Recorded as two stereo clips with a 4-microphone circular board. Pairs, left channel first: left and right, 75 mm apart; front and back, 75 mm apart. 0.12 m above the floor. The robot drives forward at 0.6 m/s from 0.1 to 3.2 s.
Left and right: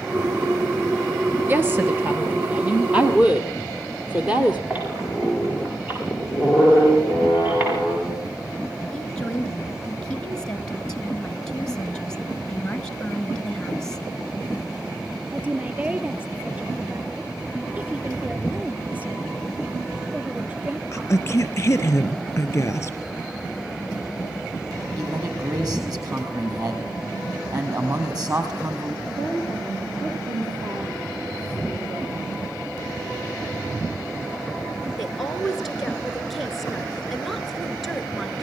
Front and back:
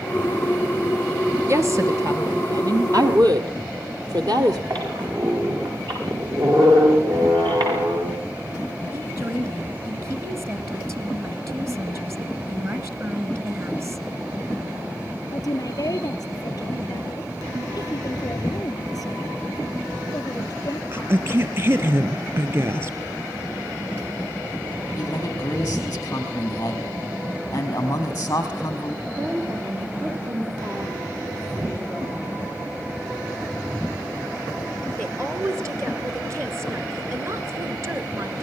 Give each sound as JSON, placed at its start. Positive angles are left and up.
{"t": 1.5, "sound": "a woman speaking", "azimuth_deg": -145, "distance_m": 1.7}
{"t": 4.7, "sound": "a squeak", "azimuth_deg": -155, "distance_m": 9.0}
{"t": 8.9, "sound": "a woman speaking", "azimuth_deg": 160, "distance_m": 1.7}
{"t": 15.3, "sound": "a woman speaking", "azimuth_deg": -25, "distance_m": 2.0}
{"t": 20.9, "sound": "a woman speaking", "azimuth_deg": 140, "distance_m": 2.5}
{"t": 25.0, "sound": "a man speaking", "azimuth_deg": -50, "distance_m": 4.5}
{"t": 29.0, "sound": "a woman speaking", "azimuth_deg": -130, "distance_m": 8.0}
{"t": 35.0, "sound": "a woman speaking", "azimuth_deg": 175, "distance_m": 1.4}